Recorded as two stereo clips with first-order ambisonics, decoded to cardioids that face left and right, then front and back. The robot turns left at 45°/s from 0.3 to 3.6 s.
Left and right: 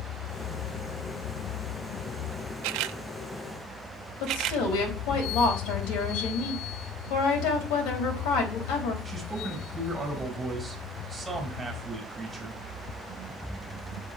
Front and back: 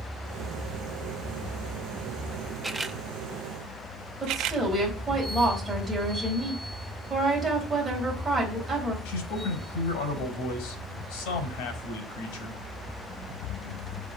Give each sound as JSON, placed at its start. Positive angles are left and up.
{"t": 2.6, "sound": "a camera shutter", "azimuth_deg": -95, "distance_m": 0.6}
{"t": 4.2, "sound": "a woman speaking", "azimuth_deg": 95, "distance_m": 4.5}
{"t": 9.1, "sound": "a man speaking", "azimuth_deg": -5, "distance_m": 4.0}